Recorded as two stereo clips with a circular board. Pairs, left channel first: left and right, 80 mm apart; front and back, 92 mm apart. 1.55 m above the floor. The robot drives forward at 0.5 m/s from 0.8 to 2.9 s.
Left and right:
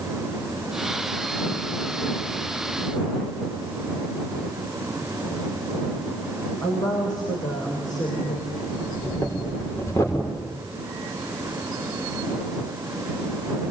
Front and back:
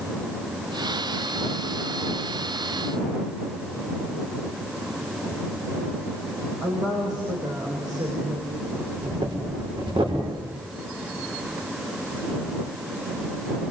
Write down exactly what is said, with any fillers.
Allah Subhanahu wa ta'ala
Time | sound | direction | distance
6.6 | a woman speaking | 130° left | 7.5 m
8.5 | breathing | 150° left | 5.5 m